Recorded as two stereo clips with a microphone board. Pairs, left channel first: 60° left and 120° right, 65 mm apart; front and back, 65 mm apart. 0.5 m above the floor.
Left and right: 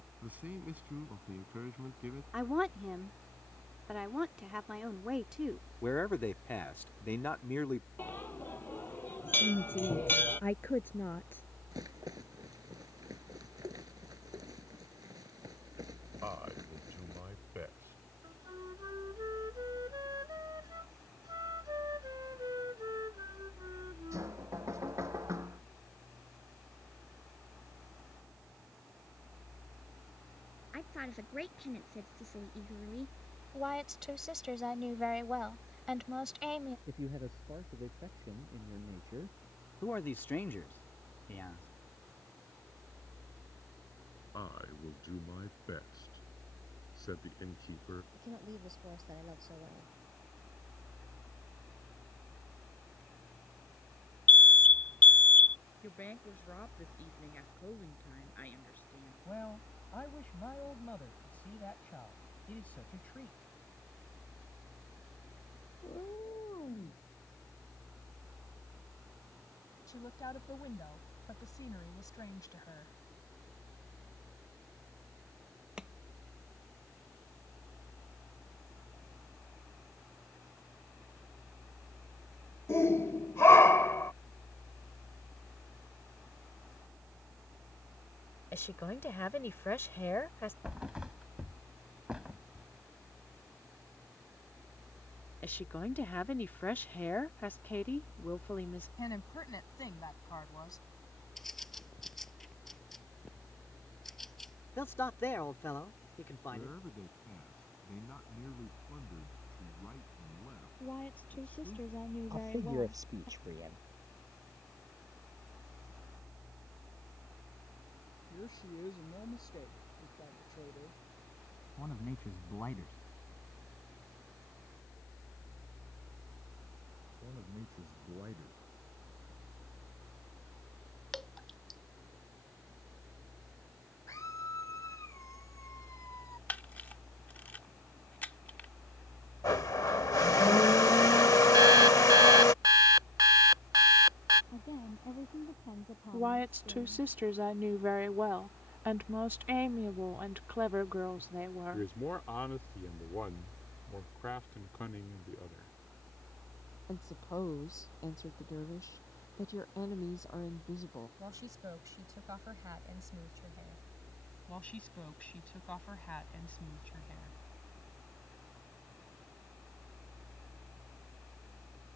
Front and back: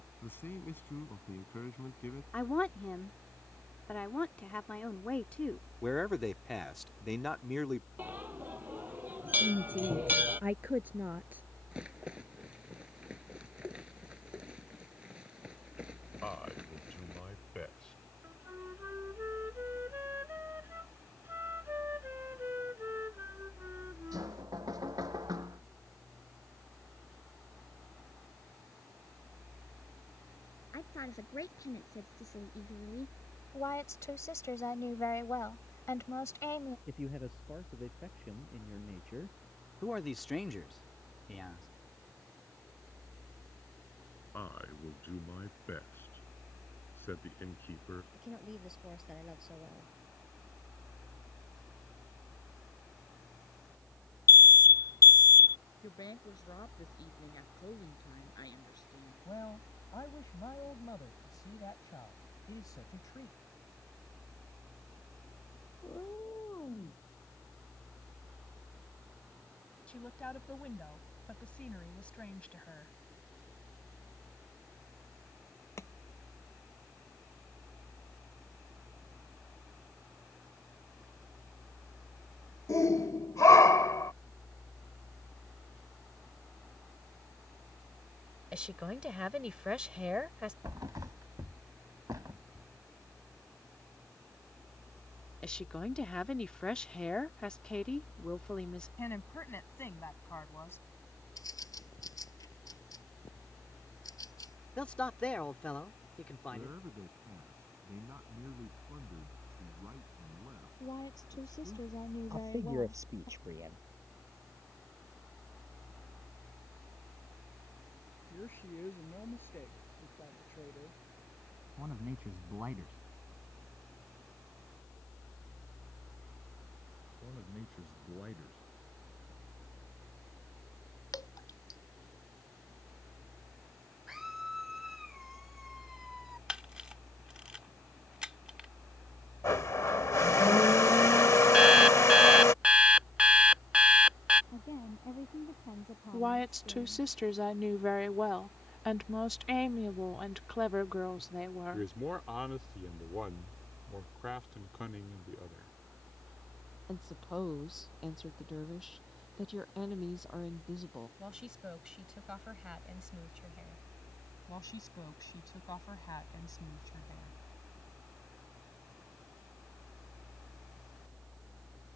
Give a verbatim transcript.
The same is true of the encouragement given. I want him, but I want to have my own way too. Wherever they passed, they not merely... Indeed, I could not. I will do my best. I thought of a great penance, said Cicely eagerly. Wyatt's two sisters I knew very well, and most amiable. If you had a spark of affection in your nature... Who are these strangers? He asked. I will do my best, said the innkeeper. I cannot leave this forest that I love so well. Your bank was robbed this evening at polling time, I understand. Well, I wish my old mother could see that child. It is such a treat. Ooh. She looked out of the window, but the scenery was strange to her. Is she going to have any fresh hair? Has... Is she going to have any fresh hair? asked Katie, willfully mis... An impertinent thing that card was. They'll stop there, old fellow. You can find Wherever it. Wherever they passed, they not merely plundered to right and left. Wyatt's two sisters I knew very well. A figure of speech, Brienne. Here she is, and no mistake, replied the trader. One of nature's blighters. One of nature's blighters. Again, everything depends upon Wyatt's two sisters I knew very well, and most amiable and clever girls they were. There is more honesty in the one, more craft and cunning in the other. And suppose, answered the dervish, that your enemies are invisible. While she spoke, she took off her hat and smoothed her hair. While she spoke, she took off her hat and smoothed her hair.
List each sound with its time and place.
0.2 s a man speaking: 55° right
2.3 s a woman speaking: 50° right
5.8 s a man speaking: 85° left
8.0 s a bell: 120° left
9.4 s a woman speaking: 115° left
11.7 s a rattle: 105° right
16.2 s a man speaking: 80° right
18.2 s a flute: 125° right
24.1 s knocking: 160° right
30.7 s a woman speaking: 30° right
33.5 s a woman speaking: 40° right
36.9 s a man speaking: 100° right
39.8 s a man speaking: 85° left
44.3 s a man speaking: 55° left
48.1 s a woman speaking: 100° right
54.3 s an alarm: 5° right
55.8 s a woman speaking: straight ahead
59.2 s a man speaking: 5° right
65.8 s a cat meowing: 55° left
69.9 s a woman speaking: 70° left
75.8 s chopping: 45° right
82.7 s a shout: 20° left
88.5 s a woman speaking: 105° left
90.6 s a thud: 160° left
95.4 s a woman speaking: 55° left
99.0 s a woman speaking: 50° left
101.4 s a bird: 25° right
104.8 s a man speaking: 55° left
106.5 s a man speaking: 130° left
110.8 s a woman speaking: 5° right
112.3 s a man speaking: 145° right
118.3 s a woman speaking: 55° left
121.8 s a man speaking: 120° left
127.2 s a man speaking: 90° right
131.1 s dripping: 25° right
134.1 s a scream: 95° left
136.5 s a camera shutter: 110° left
139.4 s a blender: 35° left
141.5 s an alarm clock: 105° right
144.5 s a woman speaking: 40° left
146.1 s a woman speaking: 95° right
151.7 s a man speaking: 100° left
156.9 s a woman speaking: 95° left
161.2 s a woman speaking: 105° right
164.5 s a woman speaking: 10° right